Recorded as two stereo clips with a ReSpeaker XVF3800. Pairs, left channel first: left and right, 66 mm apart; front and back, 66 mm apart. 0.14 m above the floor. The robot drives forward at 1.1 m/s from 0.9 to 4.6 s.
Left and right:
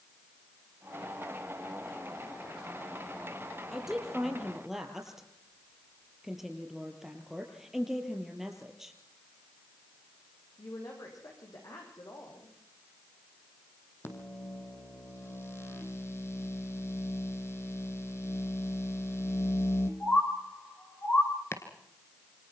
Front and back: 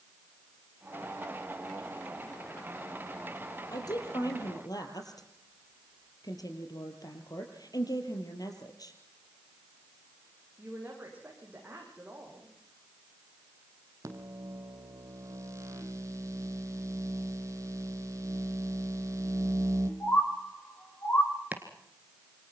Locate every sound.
3.7 s a woman speaking: 5° right, 5 m
10.6 s a woman speaking: 115° left, 8 m
14.0 s a microwave: 140° left, 3.5 m
20.0 s a bird: 35° left, 2 m
21.5 s chopping: 125° left, 2 m